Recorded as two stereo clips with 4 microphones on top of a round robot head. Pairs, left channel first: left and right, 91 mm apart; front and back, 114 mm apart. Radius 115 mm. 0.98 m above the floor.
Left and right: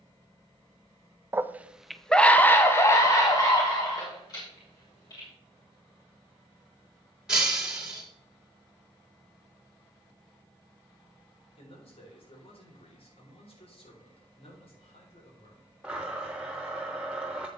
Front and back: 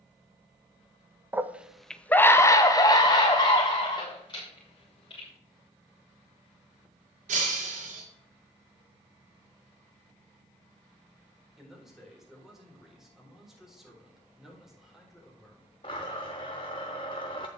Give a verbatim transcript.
In those days, there was in Greece a monstrous serpent known as the Hydra of Vermin.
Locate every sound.
1.3 s a scream: 130° right, 0.8 m; by 5.3 s 45° left, 2.5 m
7.3 s breaking glass: 170° right, 3.5 m
11.6 s a man speaking: 90° left, 4 m
15.8 s a blender: 10° right, 0.6 m